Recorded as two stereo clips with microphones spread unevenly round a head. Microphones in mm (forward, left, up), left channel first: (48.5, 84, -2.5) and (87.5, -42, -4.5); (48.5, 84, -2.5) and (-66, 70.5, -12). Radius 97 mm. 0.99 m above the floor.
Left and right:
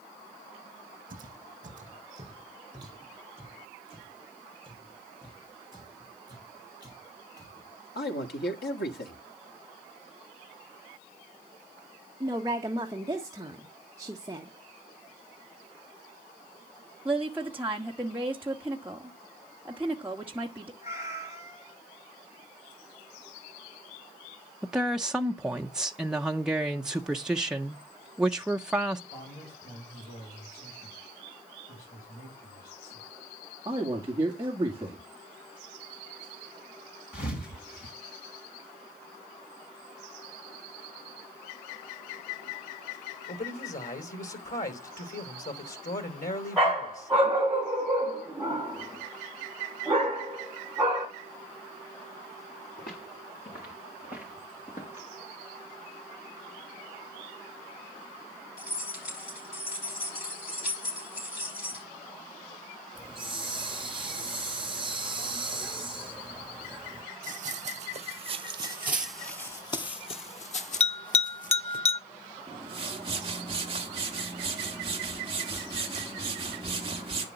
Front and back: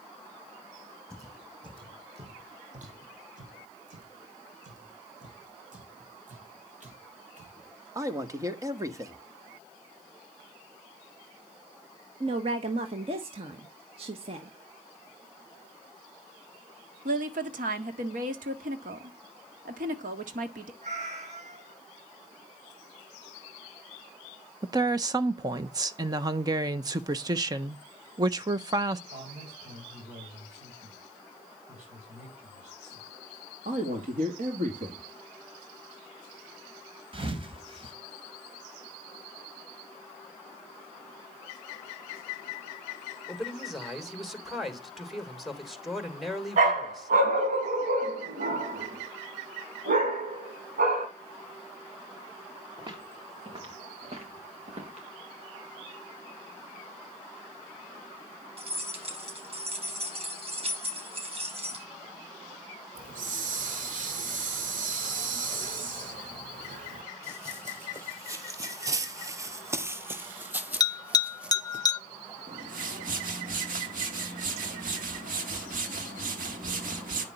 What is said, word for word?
I want to hear everything. No ragamuffin this time, she said. Lily for the time had been raised to a pinnacle, a pinnacle which might be... But there are some points in the Hungarian superstition which were fast... I want to hear everything. Opening his eyes, he was surprised to feel himself extraordinarily vigorous.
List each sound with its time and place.
1.1 s footsteps: 100° right, 2.5 m; by 7.7 s 175° left, 6.5 m
8.0 s a man speaking: 125° left, 1.7 m
12.2 s a woman speaking: 140° right, 1.3 m
17.1 s a woman speaking: 155° right, 1.5 m
20.8 s a cat meowing: 165° left, 6.5 m
24.6 s a woman speaking: 155° right, 0.7 m
29.1 s a man speaking: 170° left, 5.5 m
33.6 s a man speaking: 145° right, 1.9 m
37.1 s a thud: 145° left, 3 m
43.3 s a man speaking: 100° left, 3 m
46.6 s a dog barking: 160° right, 3.5 m
52.8 s footsteps: 140° left, 6 m; by 55.1 s 170° left, 4.5 m
58.6 s keys jangling: 155° left, 4.5 m
63.0 s a hiss: 160° right, 1.5 m
67.2 s running footsteps: 95° right, 2 m; by 71.8 s 105° left, 2.5 m
70.8 s a bell: 65° left, 1.1 m
72.5 s a whoosh: 145° right, 1.6 m